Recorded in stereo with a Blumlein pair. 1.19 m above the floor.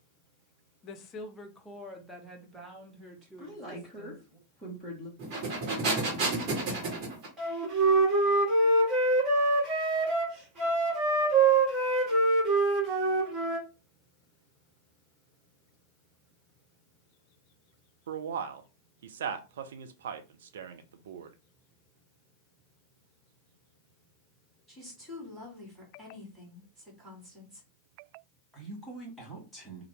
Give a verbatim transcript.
The silver cord that had bound her to I existence. Like her whimpered little. For a while, he sat puffing his pipe and staring at the board. She's too lovely for anything, said Constance. Are you going out tonight?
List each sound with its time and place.
0.8 s a woman speaking: 35° left, 0.6 m; by 4.4 s 20° right, 2 m
3.4 s a woman speaking: straight ahead, 1.3 m
5.2 s breathing: 40° right, 1.4 m
7.4 s a flute: 25° right, 1.6 m
18.1 s a man speaking: 60° right, 0.5 m
24.7 s a woman speaking: 10° right, 2 m
28.5 s a woman speaking: 5° left, 1.8 m